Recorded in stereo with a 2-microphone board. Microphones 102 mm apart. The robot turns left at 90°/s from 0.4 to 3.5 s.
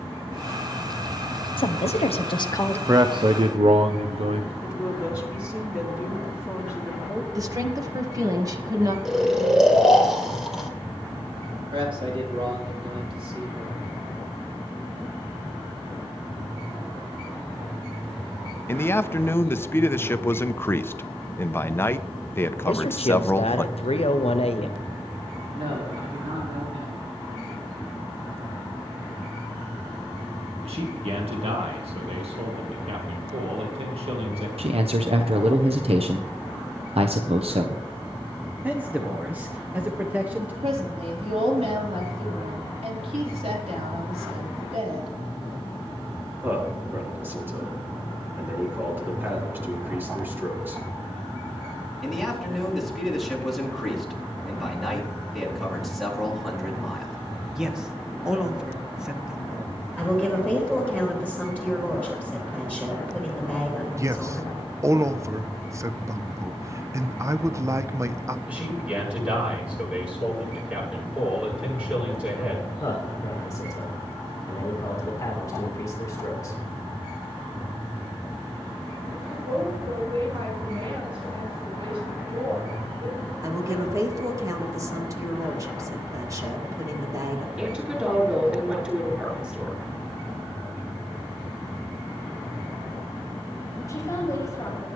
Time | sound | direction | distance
1.6 | a woman speaking | 125° left | 1.1 m
2.9 | a man speaking | 30° right | 0.6 m
4.6 | a woman speaking | 15° right (ahead or behind) | 1.8 m
7.3 | a woman speaking | 35° right (ahead or behind) | 1.8 m
9.1 | snoring | 5° right (ahead or behind) | 2 m
11.7 | a man speaking | 60° right (ahead or behind) | 4 m
18.7 | a man speaking | 25° left (ahead or behind) | 0.6 m
22.6 | a man speaking | 75° left (ahead or behind) | 0.9 m
25.5 | a man speaking | 65° right (ahead or behind) | 3 m
30.6 | a man speaking | 70° right (ahead or behind) | 2 m
34.6 | a man speaking | 70° right (ahead or behind) | 0.9 m
38.6 | a man speaking | 15° right (ahead or behind) | 1.0 m
40.6 | a woman speaking | 85° right | 4 m
46.4 | a man speaking | 20° right (ahead or behind) | 4 m
52.0 | a man speaking | centre (ahead or behind) | 4 m
57.5 | a man speaking | 5° right (ahead or behind) | 1.6 m
60.0 | a woman speaking | 15° right (ahead or behind) | 3 m
64.0 | a man speaking | 30° right (ahead or behind) | 0.7 m
68.5 | a man speaking | 10° right (ahead or behind) | 8 m
72.8 | a man speaking | 35° left (ahead or behind) | 2.5 m
79.1 | a woman speaking | 60° right (ahead or behind) | 7.5 m
83.4 | a woman speaking | 30° right (ahead or behind) | 2.5 m
87.6 | a woman speaking | 15° right (ahead or behind) | 5 m
93.9 | a woman speaking | 35° left (ahead or behind) | 6 m